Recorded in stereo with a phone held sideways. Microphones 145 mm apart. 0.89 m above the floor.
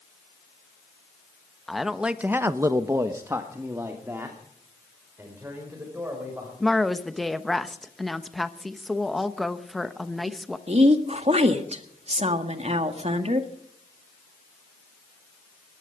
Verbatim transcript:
I don't like to have little boys talk to me like that. And turning to the doorway behind... Tomorrow is the day of rest, announced Patsy, so we'll all go for a nice walk. Be quiet, Solomon Owl thundered.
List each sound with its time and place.
1.7 s a man speaking: centre (ahead or behind), 1.1 m; by 6.5 s 15° right (ahead or behind), 5.5 m
6.6 s a woman speaking: centre (ahead or behind), 0.9 m
10.7 s a woman speaking: 45° right (ahead or behind), 1.8 m